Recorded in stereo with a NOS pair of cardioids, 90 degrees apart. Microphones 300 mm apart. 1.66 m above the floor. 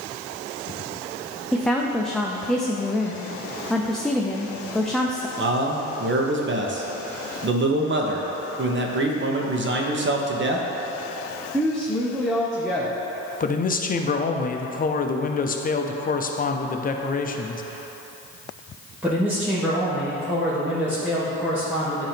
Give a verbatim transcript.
He found Beauchamp pacing the room. On perceiving him, Beauchamp said, Ah, where was Bess? The little mother, who in that brief moment resigned herself to death? Too smoothly altogether. But in this chamber only, the color of the windows failed to correspond with the decorations. But in this chamber only, the color of the windows failed to correspond with the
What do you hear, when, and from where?
1.5 s a woman speaking: straight ahead, 0.5 m
5.4 s a man speaking: 40° right, 1.1 m
11.5 s a woman speaking: straight ahead, 1.0 m
13.4 s a man speaking: 30° left, 0.7 m
19.0 s a man speaking: 5° right, 1.5 m